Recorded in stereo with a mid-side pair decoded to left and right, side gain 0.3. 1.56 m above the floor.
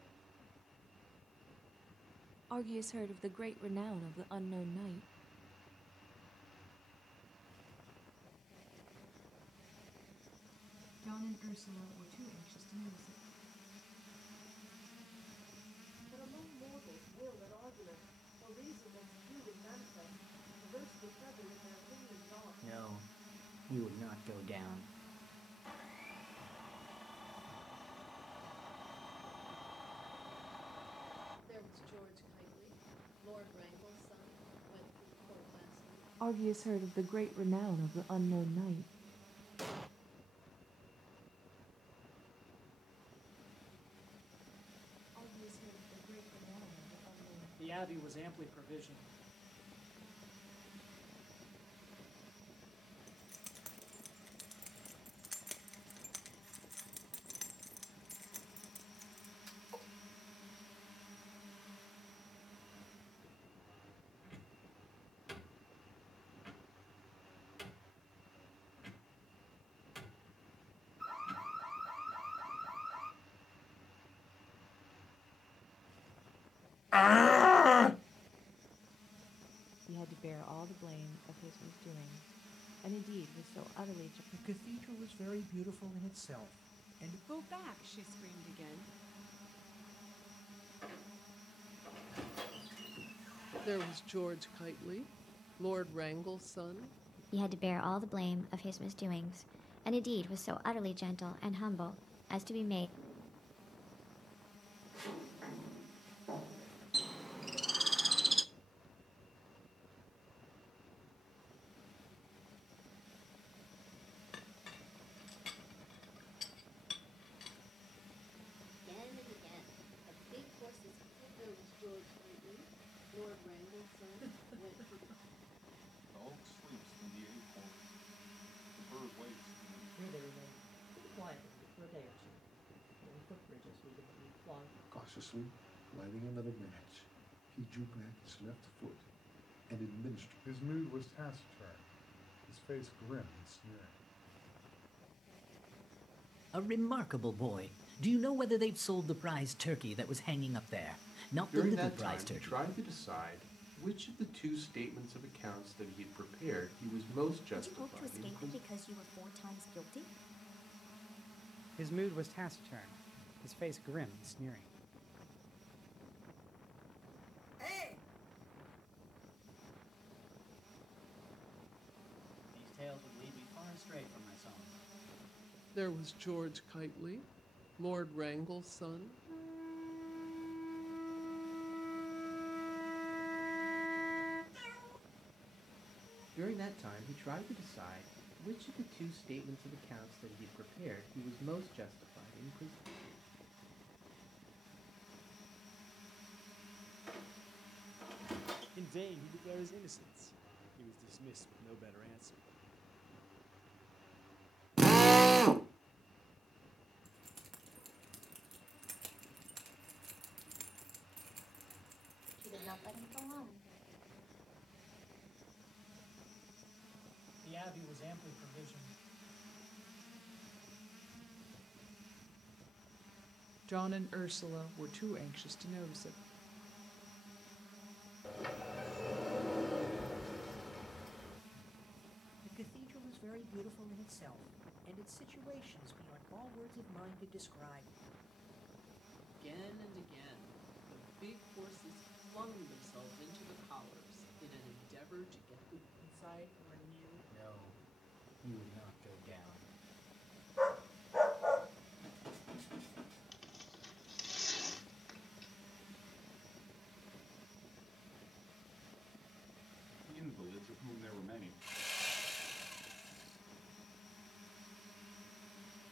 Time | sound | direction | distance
2.5 | a woman speaking | 30° right | 0.6 m
11.0 | a woman speaking | 35° right | 8 m
16.1 | a woman speaking | 35° right | 4 m
22.6 | a man speaking | 70° right | 0.9 m
25.6 | a blender | straight ahead | 2.5 m
31.5 | a woman speaking | 45° right | 5.5 m
36.2 | a woman speaking | 50° right | 0.6 m
39.6 | an explosion | 25° right | 0.7 m
45.1 | a woman speaking | 55° right | 3.5 m
47.6 | a man speaking | 45° right | 3 m
53.1 | keys jangling | straight ahead | 1.4 m
59.5 | a splash | 45° right | 6 m
64.2 | a cupboard door | 25° right | 5 m
71.0 | an alarm | 30° right | 5 m
76.9 | a shout | 55° left | 0.7 m
79.9 | a woman speaking | 60° left | 0.5 m
84.3 | a man speaking | 25° right | 1.3 m
87.3 | a woman speaking | 20° right | 1.1 m
90.8 | a squeak | 35° right | 4.5 m
93.7 | a woman speaking | 15° right | 0.6 m
97.3 | a woman speaking | 15° left | 0.5 m
103.0 | footsteps | 50° right | 5 m
106.9 | a bird | 20° right | 0.6 m
114.3 | a clink | 60° left | 1.3 m
118.6 | a woman speaking | 50° right | 2.5 m
121.4 | a woman speaking | 5° left | 3 m
124.2 | a giggle | 35° right | 3.5 m
126.1 | a man speaking | 35° right | 7 m
130.0 | a man speaking | 30° right | 1.6 m
134.9 | a man speaking | 15° right | 2.5 m
140.4 | a man speaking | 50° left | 1.4 m
146.5 | a man speaking | 5° right | 0.7 m
151.5 | a man speaking | 45° right | 3 m
157.6 | a woman speaking | 20° left | 1.2 m
161.8 | a man speaking | 30° right | 0.6 m
167.6 | a shout | 15° right | 4.5 m
172.4 | a man speaking | 5° right | 5 m
175.8 | a woman speaking | 20° right | 0.9 m
179.3 | a flute | 30° right | 2 m
184.5 | a cat meowing | 10° right | 5 m
186.4 | a man speaking | 45° right | 1.1 m
192.8 | a gunshot | 10° left | 4.5 m
197.1 | a squeak | 30° right | 2 m
198.8 | a man speaking | 70° right | 0.6 m
204.8 | a drill | 45° right | 1.1 m
207.1 | keys jangling | 60° right | 1.8 m
212.4 | a woman speaking | 5° right | 4 m
217.4 | a man speaking | 15° right | 6.5 m
223.7 | a woman speaking | 50° right | 0.9 m
228.2 | a sliding door | 5° left | 3 m
232.4 | a man speaking | 20° right | 2 m
239.2 | a woman speaking | 35° right | 3 m
246.0 | a woman speaking | 45° right | 5.5 m
247.3 | a man speaking | 40° right | 4 m
250.6 | a dog barking | 5° left | 3.5 m
252.0 | dishes clattering | 50° right | 4 m
253.3 | tearing paper | 15° left | 2.0 m
260.1 | a man speaking | 40° right | 5.5 m
261.6 | sawing | 10° right | 3 m